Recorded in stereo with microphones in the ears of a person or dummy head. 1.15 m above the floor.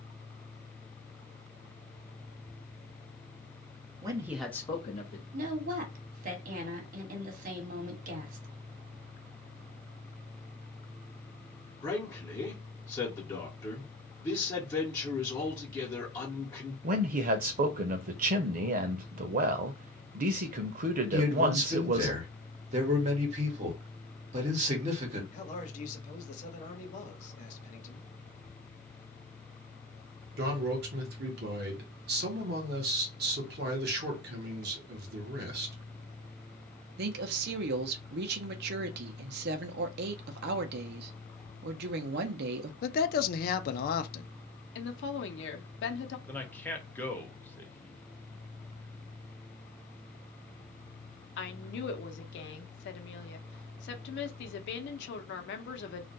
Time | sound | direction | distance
4.0 | a man speaking | 30° right (ahead or behind) | 0.9 m
5.3 | a woman speaking | 55° right (ahead or behind) | 1.3 m
11.8 | a man speaking | 20° left (ahead or behind) | 1.2 m
16.8 | a man speaking | 40° right (ahead or behind) | 0.6 m
21.1 | a man speaking | 45° right (ahead or behind) | 1.3 m
25.3 | a man speaking | 45° left (ahead or behind) | 1.0 m
30.4 | a man speaking | 60° right (ahead or behind) | 1.2 m
37.0 | a woman speaking | 65° right (ahead or behind) | 0.6 m
42.8 | a man speaking | 55° left (ahead or behind) | 0.5 m
44.8 | a woman speaking | 75° left (ahead or behind) | 0.7 m
46.3 | a man speaking | 10° left (ahead or behind) | 0.9 m
51.4 | a woman speaking | 70° left (ahead or behind) | 0.7 m